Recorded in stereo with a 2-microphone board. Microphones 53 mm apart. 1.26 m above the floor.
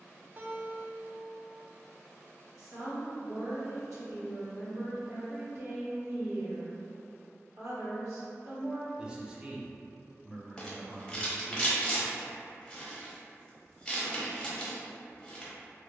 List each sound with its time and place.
0.4 s a guitar: 30° right (ahead or behind), 0.5 m
2.6 s a woman speaking: 70° right (ahead or behind), 1.6 m
9.0 s a man speaking: 15° right (ahead or behind), 0.6 m
10.6 s a rattle: 20° left (ahead or behind), 0.8 m